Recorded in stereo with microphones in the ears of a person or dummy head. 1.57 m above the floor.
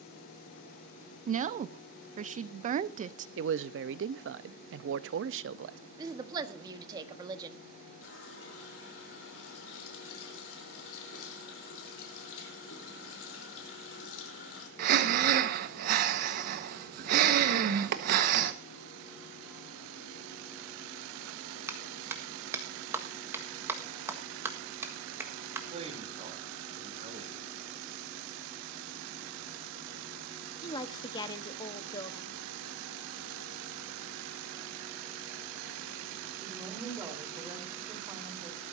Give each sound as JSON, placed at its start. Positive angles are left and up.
{"t": 1.3, "sound": "a woman speaking", "side_deg": -40, "distance_m": 0.7}
{"t": 3.4, "sound": "a man speaking", "side_deg": -60, "distance_m": 0.6}
{"t": 6.0, "sound": "a woman speaking", "side_deg": -20, "distance_m": 1.3}
{"t": 8.0, "sound": "a running tap", "side_deg": 75, "distance_m": 3.5}
{"t": 14.8, "sound": "breathing", "side_deg": -55, "distance_m": 1.2}
{"t": 21.7, "sound": "a clap", "side_deg": -15, "distance_m": 1.5}
{"t": 25.7, "sound": "a man speaking", "side_deg": -35, "distance_m": 3.0}
{"t": 30.6, "sound": "a woman speaking", "side_deg": 25, "distance_m": 1.1}
{"t": 36.4, "sound": "a woman speaking", "side_deg": -20, "distance_m": 4.0}